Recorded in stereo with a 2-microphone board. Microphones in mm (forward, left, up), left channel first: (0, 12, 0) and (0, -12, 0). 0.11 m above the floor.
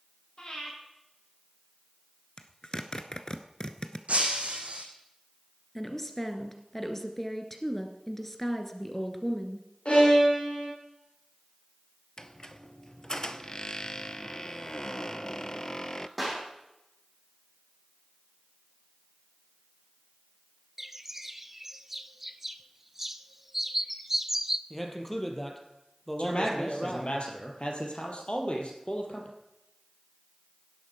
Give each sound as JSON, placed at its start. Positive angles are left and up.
{"t": 0.4, "sound": "breathing", "side_deg": 40, "distance_m": 9.5}
{"t": 2.4, "sound": "a zipper", "side_deg": 35, "distance_m": 0.9}
{"t": 4.1, "sound": "breaking glass", "side_deg": -70, "distance_m": 2.0}
{"t": 5.8, "sound": "a woman speaking", "side_deg": 10, "distance_m": 1.6}
{"t": 9.8, "sound": "a violin", "side_deg": 65, "distance_m": 7.5}
{"t": 12.2, "sound": "a squeak", "side_deg": 30, "distance_m": 0.6}
{"t": 16.2, "sound": "a clap", "side_deg": 0, "distance_m": 5.0}
{"t": 20.8, "sound": "a bird", "side_deg": -20, "distance_m": 0.6}
{"t": 24.7, "sound": "a man speaking", "side_deg": 10, "distance_m": 2.5}
{"t": 26.2, "sound": "a man speaking", "side_deg": 55, "distance_m": 3.0}